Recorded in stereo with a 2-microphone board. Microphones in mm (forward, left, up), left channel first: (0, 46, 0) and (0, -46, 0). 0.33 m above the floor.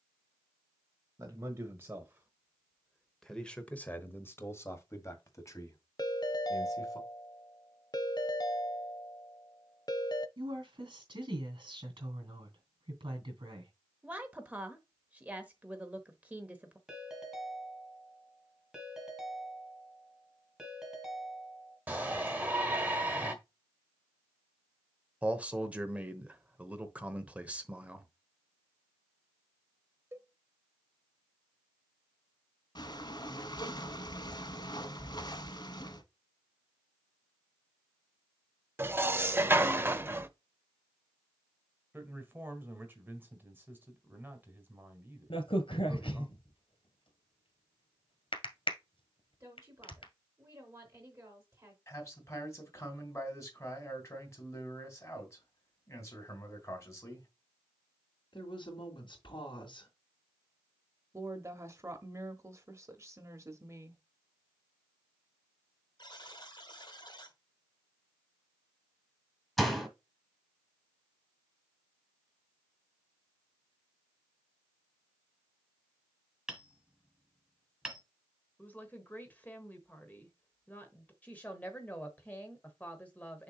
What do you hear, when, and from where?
1.2 s a man speaking: 30° right (ahead or behind), 1.4 m; by 7.0 s 40° left (ahead or behind), 2.5 m
6.0 s a ringtone: 50° left (ahead or behind), 0.6 m
10.4 s a woman speaking: 60° right (ahead or behind), 3 m
14.0 s a woman speaking: 15° right (ahead or behind), 0.9 m
16.9 s a ringtone: 10° right (ahead or behind), 2 m
21.9 s a shout: 20° right (ahead or behind), 1.5 m
25.2 s a man speaking: 15° right (ahead or behind), 0.9 m
30.1 s a cowbell: 30° right (ahead or behind), 1.0 m
32.8 s breathing: 50° left (ahead or behind), 0.9 m
38.8 s dishes clattering: 25° right (ahead or behind), 0.6 m
41.9 s a man speaking: 20° right (ahead or behind), 1.6 m
45.3 s a crack: 75° left (ahead or behind), 1.7 m
49.4 s a woman speaking: 35° right (ahead or behind), 3.5 m
51.9 s a man speaking: 35° left (ahead or behind), 2.5 m
58.3 s a woman speaking: 60° left (ahead or behind), 3 m
61.1 s a woman speaking: 30° right (ahead or behind), 1.0 m
66.0 s a buzzer: 55° left (ahead or behind), 2 m
69.6 s a door slam: 5° left (ahead or behind), 1.5 m
76.5 s hammering: 10° right (ahead or behind), 2 m
78.6 s a woman speaking: 20° left (ahead or behind), 1.3 m
81.2 s a woman speaking: 20° left (ahead or behind), 1.1 m